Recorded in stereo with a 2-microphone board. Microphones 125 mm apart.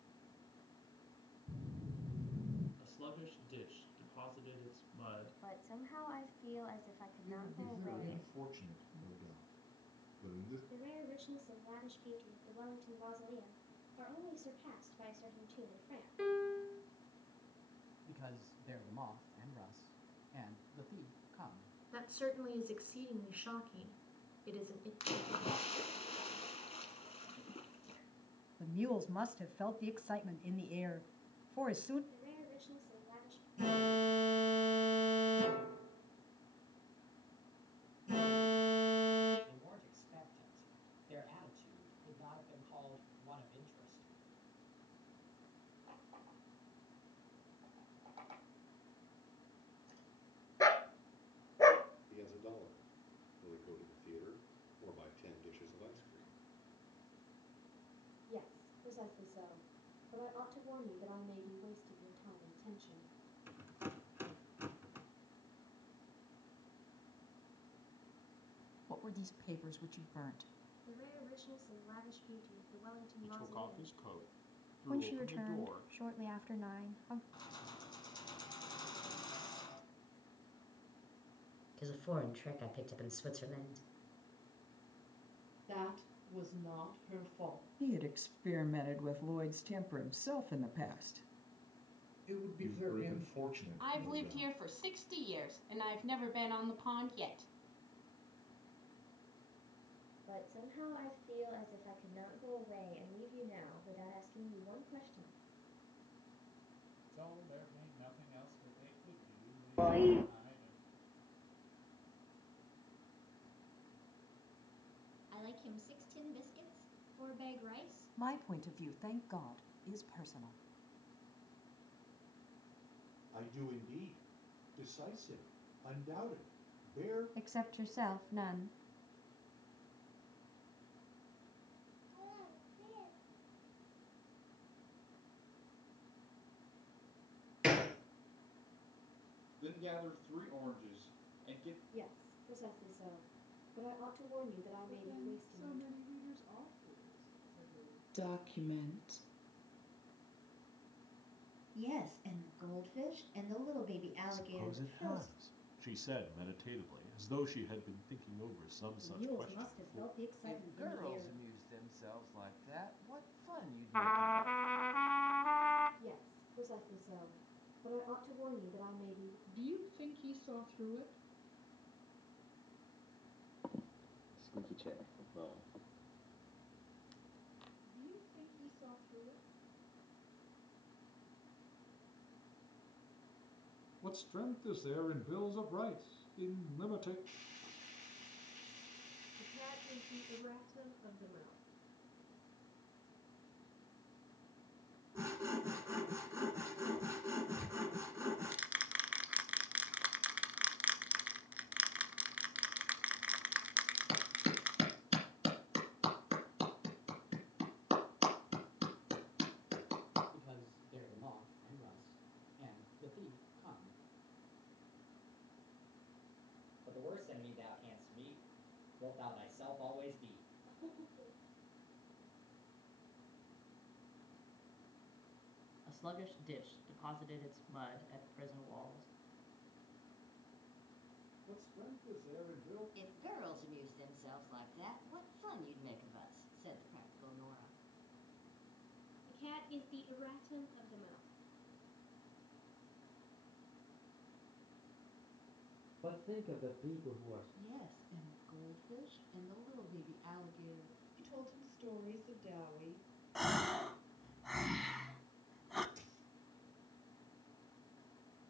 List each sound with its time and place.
1.5 s a whoosh: 70° right (ahead or behind), 3.5 m
2.8 s a man speaking: 55° left (ahead or behind), 3 m
5.4 s a woman speaking: 20° left (ahead or behind), 1.3 m
7.3 s a man speaking: 35° right (ahead or behind), 5 m
10.7 s a woman speaking: 55° right (ahead or behind), 6 m
16.2 s a piano: 10° right (ahead or behind), 3.5 m
18.1 s a man speaking: 25° right (ahead or behind), 1.5 m
21.9 s a woman speaking: 10° right (ahead or behind), 2.5 m
25.0 s a splash: 55° left (ahead or behind), 1.6 m
28.6 s a woman speaking: 10° right (ahead or behind), 1.1 m
32.1 s a woman speaking: 60° right (ahead or behind), 6 m
33.6 s an alarm: 85° right, 9 m
39.5 s a man speaking: 75° right (ahead or behind), 5.5 m
45.9 s a running tap: 50° right (ahead or behind), 7 m
50.6 s a dog barking: 30° left (ahead or behind), 1.2 m
52.1 s a man speaking: 60° left (ahead or behind), 4.5 m
58.3 s a woman speaking: 55° right (ahead or behind), 7.5 m
63.5 s a rattle: 20° right (ahead or behind), 0.7 m
68.9 s a woman speaking: 30° left (ahead or behind), 1.1 m
70.9 s a woman speaking: 30° left (ahead or behind), 3 m
73.2 s a man speaking: 45° left (ahead or behind), 1.3 m
74.9 s a woman speaking: 15° right (ahead or behind), 1.1 m
77.3 s keys jangling: 35° left (ahead or behind), 1.5 m
81.8 s a woman speaking: 5° left (ahead or behind), 3.5 m
85.7 s a woman speaking: 75° right (ahead or behind), 5 m
87.8 s a woman speaking: 15° right (ahead or behind), 1.4 m
92.3 s a man speaking: 65° right (ahead or behind), 4 m
93.8 s a woman speaking: 40° right (ahead or behind), 2.0 m
100.3 s a woman speaking: 65° right (ahead or behind), 4.5 m
107.1 s a man speaking: 60° right (ahead or behind), 9.5 m
109.8 s a toilet flushing: 15° right (ahead or behind), 1.3 m
115.3 s a woman speaking: 45° right (ahead or behind), 2 m
118.2 s a woman speaking: 25° left (ahead or behind), 1.0 m
123.3 s a man speaking: 80° right, 7.5 m
127.3 s a woman speaking: 30° right (ahead or behind), 1.1 m
132.1 s a child speaking: 50° right (ahead or behind), 3 m
137.6 s a gunshot: 10° right (ahead or behind), 2.5 m
139.6 s a man speaking: 55° right (ahead or behind), 9.5 m
141.9 s a woman speaking: 65° right (ahead or behind), 4.5 m
144.9 s a woman speaking: 55° right (ahead or behind), 9.5 m
148.1 s a woman speaking: 50° left (ahead or behind), 3 m
151.8 s a woman speaking: 70° right (ahead or behind), 4.5 m
154.3 s a man speaking: 30° right (ahead or behind), 1.3 m
159.0 s a woman speaking: 70° left (ahead or behind), 3.5 m
160.4 s a woman speaking: 25° right (ahead or behind), 1.2 m
163.9 s a trumpet: 10° left (ahead or behind), 0.8 m
166.0 s a woman speaking: 65° right (ahead or behind), 7.5 m
169.5 s a woman speaking: 45° right (ahead or behind), 3 m
173.6 s a squeak: 5° left (ahead or behind), 0.8 m
177.8 s a woman speaking: 80° right, 8.5 m
184.0 s a man speaking: 40° left (ahead or behind), 2.5 m
187.3 s frying: 90° right, 7 m
189.4 s a woman speaking: 85° right, 9 m
195.2 s sawing: 20° right (ahead or behind), 2 m
197.6 s ticking: 10° right (ahead or behind), 0.8 m
204.1 s a clap: 55° right (ahead or behind), 2.5 m
210.3 s a man speaking: 50° right (ahead or behind), 6 m
216.9 s a man speaking: 55° right (ahead or behind), 5.5 m
220.7 s laughter: 45° right (ahead or behind), 6 m
225.9 s a man speaking: centre (ahead or behind), 1.4 m
231.5 s a man speaking: 75° right (ahead or behind), 6.5 m
232.9 s a woman speaking: 45° right (ahead or behind), 2.5 m
239.3 s a woman speaking: 55° left (ahead or behind), 2.5 m
246.0 s a man speaking: 50° right (ahead or behind), 3.5 m
247.6 s a woman speaking: 45° right (ahead or behind), 1.9 m
251.2 s a woman speaking: 75° right (ahead or behind), 6 m
253.3 s a gasp: centre (ahead or behind), 1.0 m
256.0 s a dropped coin: 75° right (ahead or behind), 3.5 m